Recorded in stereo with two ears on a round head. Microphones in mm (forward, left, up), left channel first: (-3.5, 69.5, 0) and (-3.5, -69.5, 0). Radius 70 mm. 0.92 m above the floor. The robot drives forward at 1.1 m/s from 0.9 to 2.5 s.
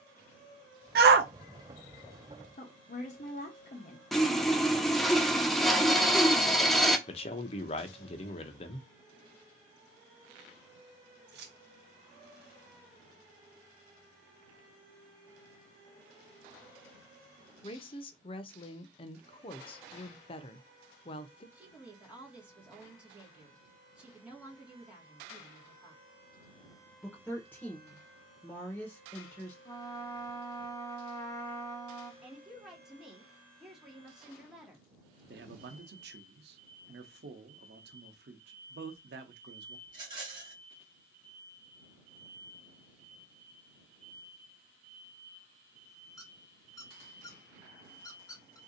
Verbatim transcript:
So, where does my laugh come in? But shall we be right in getting rid of them? Races, wrestling, and courts were better, while she believed that all this was owing to Jaeger. She could no longer do without him, even with her father. Book thirteen. Marius enters. And if you write to me, here's where you must send your letter. They have abundance of trees and are full of autumnal fruit, both that which grows wild.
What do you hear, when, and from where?
0.9 s a shout: 65° right (ahead or behind), 0.6 m; by 1.3 s 60° right (ahead or behind), 0.6 m
2.6 s a woman speaking: 55° left (ahead or behind), 0.9 m
4.1 s sawing: centre (ahead or behind), 0.5 m
7.1 s a man speaking: 40° left (ahead or behind), 0.6 m
11.3 s keys jangling: 75° right (ahead or behind), 0.9 m
17.6 s a woman speaking: 35° left (ahead or behind), 0.5 m
21.6 s a woman speaking: 10° right (ahead or behind), 1.9 m
27.0 s a woman speaking: 10° left (ahead or behind), 0.8 m
29.6 s a trumpet: 20° left (ahead or behind), 0.8 m
32.2 s a woman speaking: 5° right (ahead or behind), 1.5 m
35.3 s a man speaking: 70° right (ahead or behind), 0.8 m
39.9 s a rattle: 30° right (ahead or behind), 2.0 m
46.2 s a squeak: 20° left (ahead or behind), 0.7 m